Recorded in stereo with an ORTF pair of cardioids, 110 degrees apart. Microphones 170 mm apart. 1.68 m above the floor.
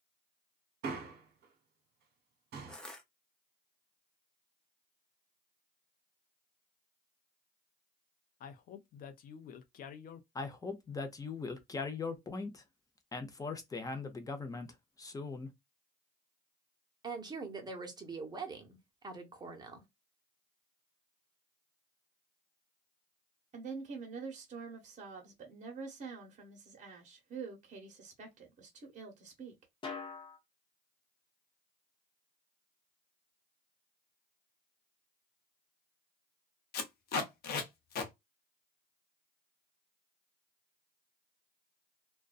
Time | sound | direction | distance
0.8 | a man speaking | 60° right | 1.1 m
2.7 | crushing | 5° left | 0.8 m
8.4 | a woman speaking | 55° left | 0.6 m
10.3 | a woman speaking | 20° left | 0.7 m
17.0 | a woman speaking | 25° right | 1.0 m
23.5 | a woman speaking | 45° right | 1.0 m
29.8 | a snare drum | 25° left | 1.0 m
36.7 | tape being pulled | 65° left | 0.9 m